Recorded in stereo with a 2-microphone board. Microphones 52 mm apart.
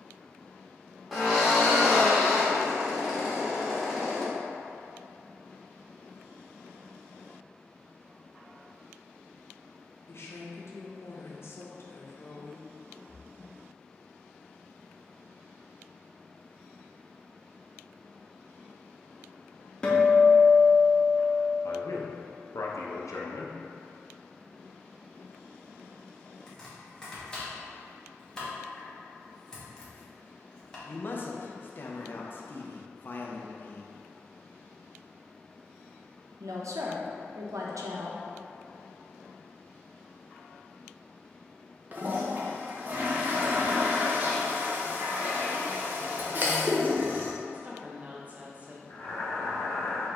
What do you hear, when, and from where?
1.1 s a drill: centre (ahead or behind), 1.1 m
10.1 s a woman speaking: 50° left (ahead or behind), 0.6 m
13.1 s a splash: 5° right (ahead or behind), 0.5 m
19.8 s a guitar: 20° left (ahead or behind), 0.7 m
21.6 s a man speaking: 80° left, 0.6 m
26.5 s chopping: 15° left (ahead or behind), 0.9 m
30.9 s a man speaking: 40° left (ahead or behind), 0.5 m
36.4 s a woman speaking: 80° right, 0.6 m
41.9 s a toilet flushing: 35° right (ahead or behind), 0.6 m
47.5 s a woman speaking: 30° right (ahead or behind), 0.7 m
48.9 s boiling: 55° left (ahead or behind), 1.8 m